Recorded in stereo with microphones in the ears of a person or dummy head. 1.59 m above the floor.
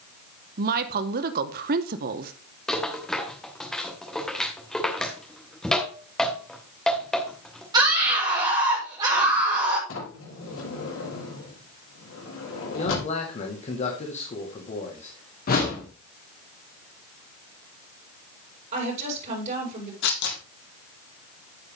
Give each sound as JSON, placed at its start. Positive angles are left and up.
{"t": 0.6, "sound": "a woman speaking", "side_deg": -60, "distance_m": 1.0}
{"t": 2.7, "sound": "a rattle", "side_deg": 5, "distance_m": 2.0}
{"t": 7.7, "sound": "a scream", "side_deg": -25, "distance_m": 2.5}
{"t": 9.9, "sound": "a sliding door", "side_deg": 80, "distance_m": 3.5}
{"t": 12.8, "sound": "a man speaking", "side_deg": 40, "distance_m": 1.9}
{"t": 15.5, "sound": "a whoosh", "side_deg": 55, "distance_m": 2.5}
{"t": 18.7, "sound": "a woman speaking", "side_deg": -45, "distance_m": 5.5}
{"t": 20.0, "sound": "tearing paper", "side_deg": 70, "distance_m": 1.8}